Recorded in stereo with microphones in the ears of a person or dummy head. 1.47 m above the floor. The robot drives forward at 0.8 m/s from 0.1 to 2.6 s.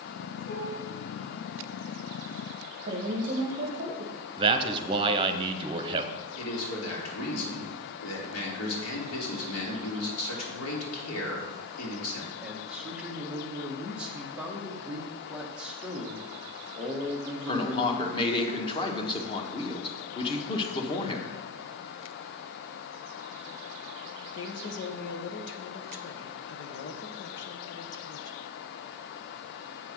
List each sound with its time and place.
0.5 s dishes clattering: 55° left (ahead or behind), 4 m
2.8 s a woman speaking: 40° right (ahead or behind), 1.5 m
4.4 s a man speaking: 25° right (ahead or behind), 0.8 m
6.4 s a man speaking: 80° left, 3 m
12.4 s a man speaking: 5° right (ahead or behind), 1.4 m
17.5 s a man speaking: 30° left (ahead or behind), 1.3 m
24.3 s a woman speaking: 55° left (ahead or behind), 1.1 m